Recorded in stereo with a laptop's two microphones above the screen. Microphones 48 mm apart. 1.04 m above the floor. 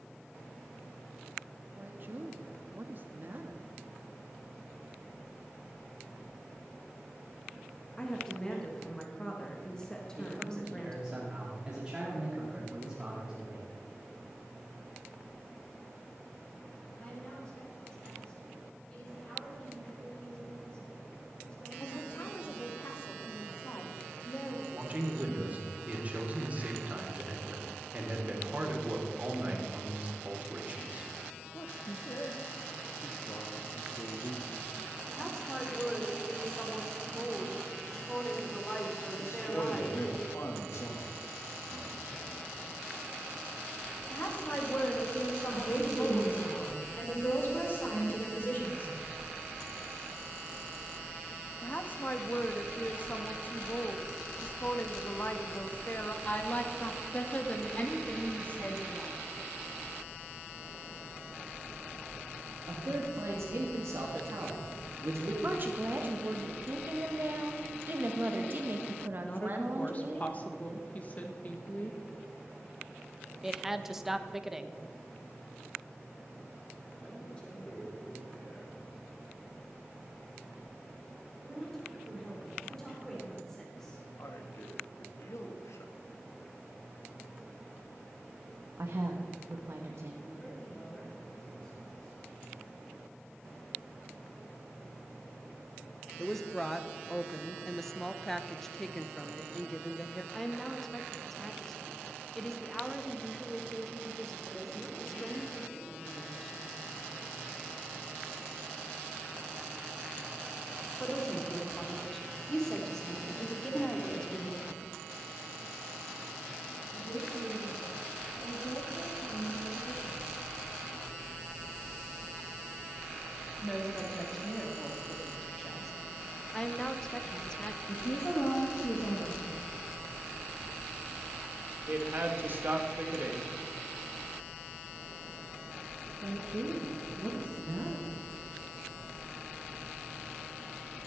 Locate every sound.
1.8 s a woman speaking: 40° right (ahead or behind), 1.4 m
8.0 s a woman speaking: 15° left (ahead or behind), 1.2 m
10.2 s a man speaking: 20° right (ahead or behind), 1.8 m
17.0 s a woman speaking: 20° left (ahead or behind), 5 m
21.8 s a woman speaking: 50° left (ahead or behind), 2.5 m
24.7 s a man speaking: 30° right (ahead or behind), 3 m
31.5 s a man speaking: 55° left (ahead or behind), 0.9 m
35.1 s a woman speaking: 15° left (ahead or behind), 3.5 m
39.2 s a man speaking: 70° left (ahead or behind), 2 m
44.1 s a woman speaking: 40° left (ahead or behind), 2.0 m
45.5 s a woman speaking: 50° left (ahead or behind), 4 m
51.6 s a woman speaking: 40° left (ahead or behind), 1.4 m
56.2 s a woman speaking: 35° left (ahead or behind), 2 m
62.7 s a man speaking: 70° right (ahead or behind), 2 m
65.4 s a woman speaking: 45° right (ahead or behind), 1.5 m
69.2 s a woman speaking: 30° left (ahead or behind), 1.3 m
73.4 s a woman speaking: 5° right (ahead or behind), 1.2 m
77.0 s a man speaking: 20° left (ahead or behind), 3.5 m
81.4 s a woman speaking: 10° left (ahead or behind), 3 m
84.2 s a man speaking: 75° left (ahead or behind), 1.6 m
88.8 s a woman speaking: 65° right (ahead or behind), 1.1 m
90.2 s a man speaking: 10° left (ahead or behind), 2.5 m
96.2 s a woman speaking: 10° left (ahead or behind), 0.9 m
100.3 s a woman speaking: 5° left (ahead or behind), 1.2 m
104.5 s a woman speaking: centre (ahead or behind), 1.7 m
111.0 s a woman speaking: 15° left (ahead or behind), 2.5 m
116.9 s a woman speaking: 60° left (ahead or behind), 6 m
123.6 s a woman speaking: 5° left (ahead or behind), 2 m
126.5 s a woman speaking: 15° left (ahead or behind), 0.6 m
127.9 s a woman speaking: 50° left (ahead or behind), 1.6 m
131.9 s a woman speaking: 45° right (ahead or behind), 1.2 m
136.2 s a woman speaking: 30° right (ahead or behind), 1.3 m